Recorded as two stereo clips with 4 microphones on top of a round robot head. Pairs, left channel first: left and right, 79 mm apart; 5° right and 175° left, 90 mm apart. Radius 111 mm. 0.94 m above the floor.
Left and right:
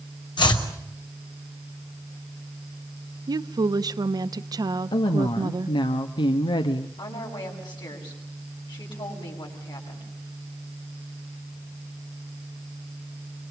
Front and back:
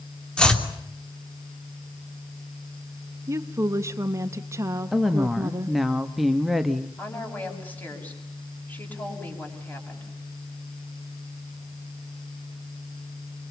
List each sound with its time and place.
0.4 s chopping: 80° left, 3 m
3.3 s a woman speaking: 125° right, 0.8 m
4.9 s a woman speaking: 90° left, 1.2 m
7.0 s a woman speaking: 65° left, 7.5 m